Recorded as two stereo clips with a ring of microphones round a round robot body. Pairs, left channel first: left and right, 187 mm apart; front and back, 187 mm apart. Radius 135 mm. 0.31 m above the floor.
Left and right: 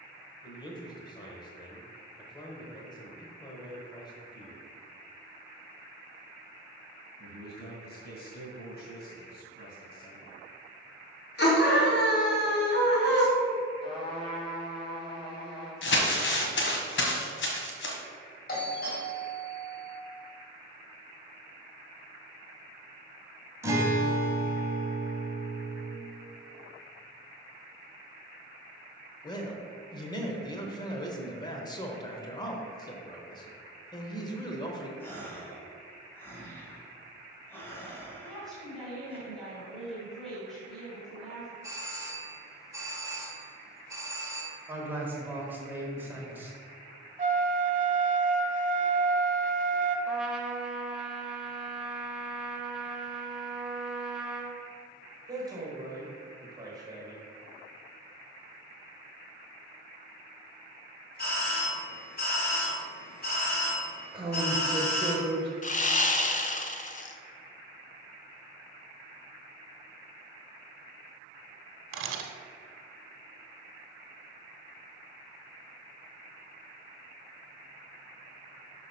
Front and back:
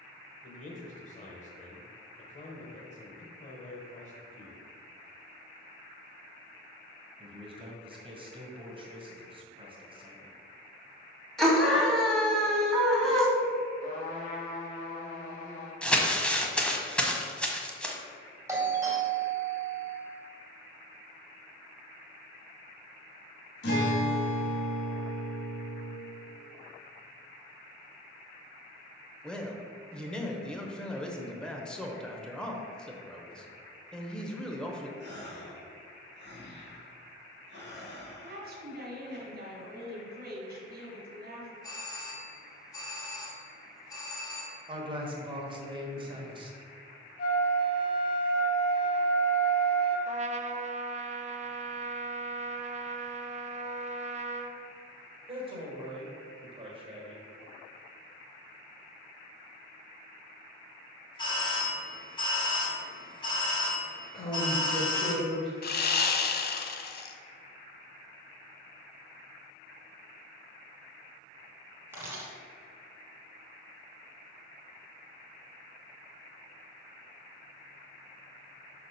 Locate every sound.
0.4 s a man speaking: 30° left, 1.1 m
7.2 s a man speaking: 120° left, 2 m
11.4 s a scream: 85° left, 2.5 m
13.8 s a trumpet: 30° left, 2.5 m
15.8 s crumpling: 85° left, 1.4 m
18.5 s a doorbell: 110° left, 2 m
23.6 s a guitar: 15° right, 1.6 m
29.2 s a man speaking: 80° left, 1.0 m
35.0 s a gasp: 10° left, 2 m
38.2 s a woman speaking: straight behind, 1.9 m
41.6 s a doorbell: 40° right, 1.4 m
44.7 s a man speaking: 160° right, 1.1 m
47.2 s a flute: 45° right, 0.7 m
50.1 s a trumpet: 175° right, 0.5 m
55.3 s a man speaking: 145° right, 1.6 m
61.2 s a doorbell: 60° left, 2.5 m
64.1 s a woman speaking: 45° right, 1.1 m
65.6 s sawing: 40° left, 0.8 m
71.9 s a camera shutter: 100° right, 0.8 m